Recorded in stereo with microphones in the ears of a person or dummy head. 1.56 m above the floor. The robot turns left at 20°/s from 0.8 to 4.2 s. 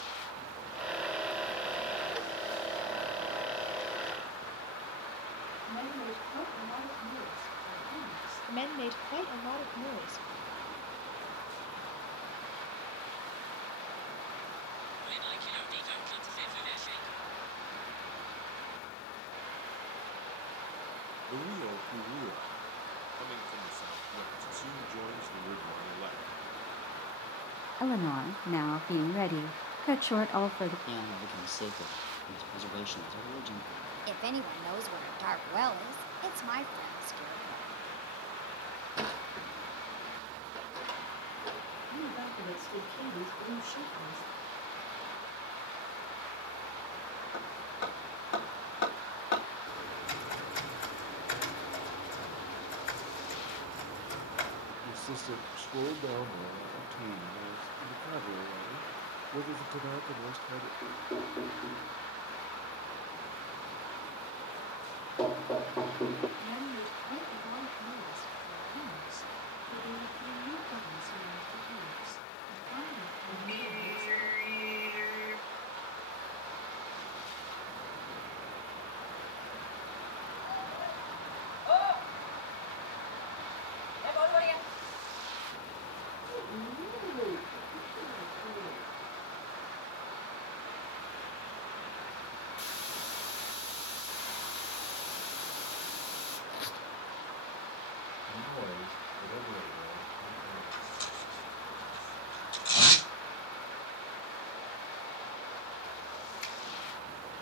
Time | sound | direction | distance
5.7 | a woman speaking | 25° left (ahead or behind) | 4.5 m
8.5 | a woman speaking | 35° left (ahead or behind) | 1.1 m
15.0 | whispering | 55° right (ahead or behind) | 0.7 m
21.3 | a man speaking | 45° right (ahead or behind) | 1.0 m
27.8 | a woman speaking | 15° left (ahead or behind) | 0.6 m
30.9 | a man speaking | 40° left (ahead or behind) | 1.0 m
34.1 | a woman speaking | 50° right (ahead or behind) | 0.6 m
39.0 | a sliding door | 15° right (ahead or behind) | 1.0 m
41.9 | a woman speaking | 65° left (ahead or behind) | 5 m
47.3 | hammering | 65° left (ahead or behind) | 3.5 m
49.7 | typing on a keyboard | 45° left (ahead or behind) | 7.5 m
54.8 | a man speaking | 35° right (ahead or behind) | 0.5 m
60.8 | knocking | 5° left (ahead or behind) | 2 m
66.4 | a woman speaking | 65° left (ahead or behind) | 5 m
73.3 | singing | 45° left (ahead or behind) | 5 m
80.4 | a shout | 45° left (ahead or behind) | 8 m
86.3 | a woman speaking | 55° left (ahead or behind) | 7 m
92.6 | a hiss | 30° left (ahead or behind) | 1.8 m
96.5 | a squeak | 60° left (ahead or behind) | 1.3 m
98.3 | a man speaking | 25° left (ahead or behind) | 7 m
100.7 | tearing paper | 25° left (ahead or behind) | 5.5 m
106.4 | a finger snap | 70° left (ahead or behind) | 3 m